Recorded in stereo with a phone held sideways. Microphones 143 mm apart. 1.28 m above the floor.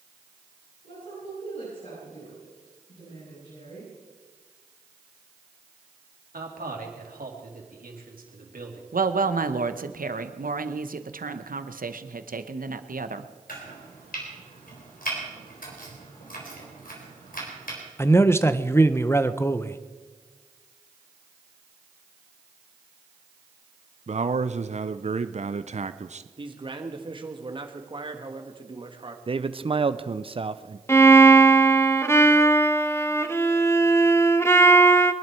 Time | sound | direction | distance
0.8 | a woman speaking | 65° left (ahead or behind) | 9 m
6.3 | a man speaking | 85° right | 2.5 m
8.9 | a woman speaking | 80° right | 0.9 m
13.5 | chopping | 85° left | 4 m
18.0 | a man speaking | 20° left (ahead or behind) | 0.6 m
24.1 | a man speaking | 55° right (ahead or behind) | 0.5 m
26.4 | a man speaking | 35° right (ahead or behind) | 1.4 m
29.3 | a man speaking | 40° right (ahead or behind) | 0.6 m
30.9 | a violin | 20° left (ahead or behind) | 0.6 m